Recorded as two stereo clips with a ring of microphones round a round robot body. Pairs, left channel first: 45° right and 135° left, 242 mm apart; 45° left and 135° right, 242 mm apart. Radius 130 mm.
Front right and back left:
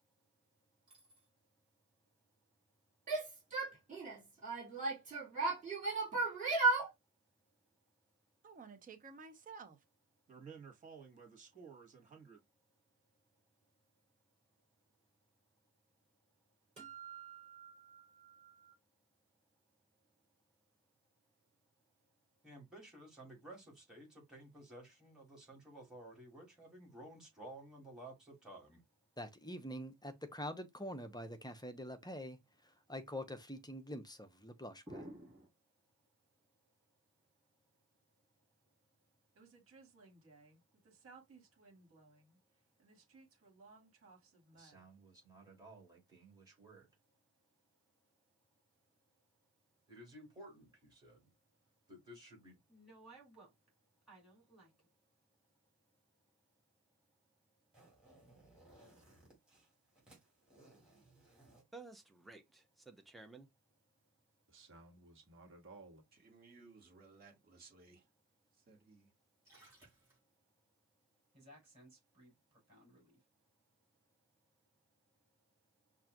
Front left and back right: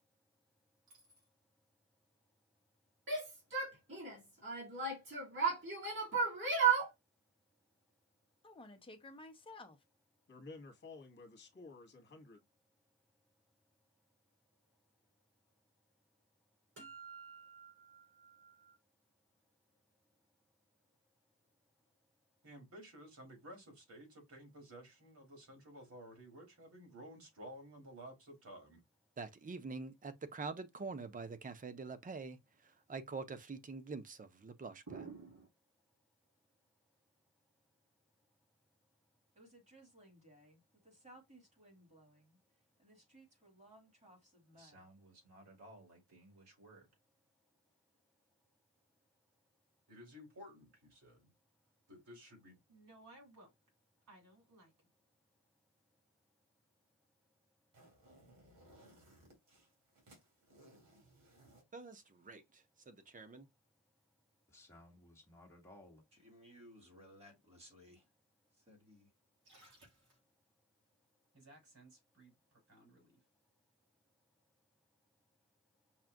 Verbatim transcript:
Mister Penis, I'd like to wrap you in a burrito. I want to take her myself. Their men are falling by the scores and hundreds. The ambitious and aggressive states obtain possession of the central authority, which, having grown strong in the lapse of time. That evening, at the crowded corner by the Café de la Paix, I caught a fleeting glimpse of Lebloshka. It was a drizzling day, with a southeast wind blowing, and the streets were long troughs of mud. The sound was not at all like the English word. It is important, he said, that this should be... No, I won't. I don't like it. First rate, said the chairman. The sound was not at all... She mews relentlessly, said he. His accents breathed profound relief.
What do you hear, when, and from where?
0.9 s a dropped coin: 155° right, 2.5 m
3.1 s a shout: 165° right, 2 m
8.4 s a woman speaking: 100° left, 0.8 m
10.3 s a man speaking: 80° left, 1.4 m
16.8 s a guitar: 155° right, 3.5 m
22.4 s a man speaking: 140° right, 1.9 m
29.2 s a man speaking: 105° right, 0.5 m
34.9 s an explosion: 140° right, 4 m
39.4 s a woman speaking: 165° left, 1.9 m
44.5 s a man speaking: 150° right, 2.5 m
49.9 s a man speaking: 155° right, 3 m
52.7 s a woman speaking: 135° right, 2.5 m
57.7 s a zipper: 140° right, 2 m
61.7 s a man speaking: 135° right, 0.6 m
64.5 s a man speaking: 120° left, 1.5 m
66.1 s a man speaking: 170° left, 1.5 m
69.5 s a splash: 145° right, 4 m
71.3 s a man speaking: 160° right, 4.5 m